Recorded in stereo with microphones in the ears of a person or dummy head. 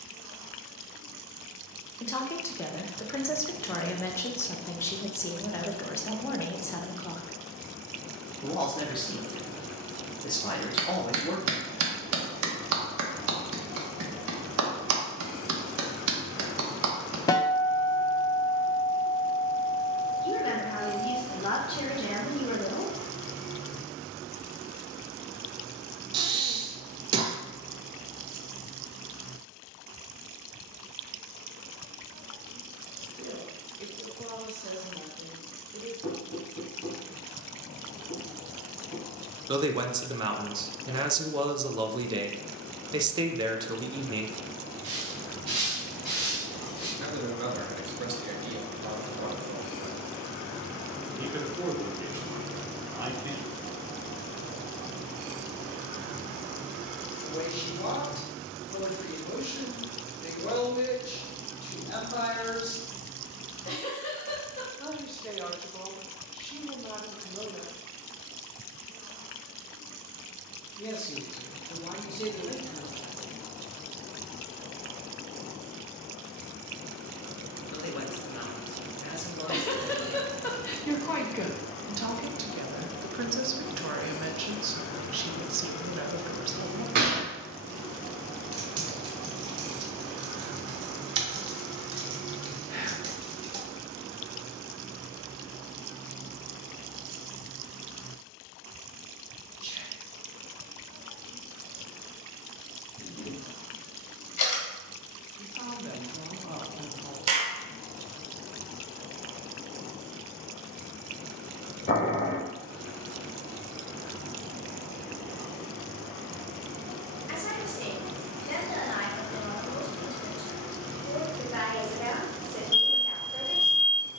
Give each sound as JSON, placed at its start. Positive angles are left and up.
{"t": 2.0, "sound": "a woman speaking", "side_deg": 15, "distance_m": 0.6}
{"t": 8.4, "sound": "a man speaking", "side_deg": 25, "distance_m": 0.9}
{"t": 10.8, "sound": "a clap", "side_deg": -80, "distance_m": 0.8}
{"t": 17.3, "sound": "a guitar", "side_deg": 20, "distance_m": 0.5}
{"t": 20.2, "sound": "a woman speaking", "side_deg": 30, "distance_m": 0.7}
{"t": 26.1, "sound": "breathing", "side_deg": -25, "distance_m": 0.6}
{"t": 33.0, "sound": "a woman speaking", "side_deg": -30, "distance_m": 0.8}
{"t": 36.0, "sound": "knocking", "side_deg": -5, "distance_m": 1.9}
{"t": 39.5, "sound": "a man speaking", "side_deg": -20, "distance_m": 0.5}
{"t": 44.8, "sound": "footsteps", "side_deg": -45, "distance_m": 1.6}
{"t": 47.0, "sound": "a man speaking", "side_deg": -55, "distance_m": 0.9}
{"t": 51.1, "sound": "a man speaking", "side_deg": -10, "distance_m": 0.9}
{"t": 57.2, "sound": "a woman speaking", "side_deg": 55, "distance_m": 1.7}
{"t": 63.4, "sound": "a giggle", "side_deg": 45, "distance_m": 1.5}
{"t": 64.8, "sound": "a woman speaking", "side_deg": 5, "distance_m": 1.1}
{"t": 70.8, "sound": "a man speaking", "side_deg": 30, "distance_m": 0.9}
{"t": 77.7, "sound": "a man speaking", "side_deg": 85, "distance_m": 0.9}
{"t": 79.2, "sound": "a giggle", "side_deg": 15, "distance_m": 0.8}
{"t": 81.9, "sound": "a woman speaking", "side_deg": -65, "distance_m": 0.7}
{"t": 87.0, "sound": "a gunshot", "side_deg": -45, "distance_m": 1.0}
{"t": 88.5, "sound": "typing on a keyboard", "side_deg": -30, "distance_m": 1.0}
{"t": 92.7, "sound": "whispering", "side_deg": -15, "distance_m": 1.5}
{"t": 99.6, "sound": "whispering", "side_deg": -55, "distance_m": 1.0}
{"t": 103.0, "sound": "a camera shutter", "side_deg": 45, "distance_m": 1.3}
{"t": 105.4, "sound": "a woman speaking", "side_deg": -35, "distance_m": 0.9}
{"t": 107.3, "sound": "a clap", "side_deg": -35, "distance_m": 0.7}
{"t": 111.9, "sound": "boiling", "side_deg": 35, "distance_m": 0.6}
{"t": 117.3, "sound": "a woman speaking", "side_deg": 50, "distance_m": 1.9}
{"t": 121.4, "sound": "a woman speaking", "side_deg": 5, "distance_m": 1.5}
{"t": 122.7, "sound": "an explosion", "side_deg": 5, "distance_m": 1.1}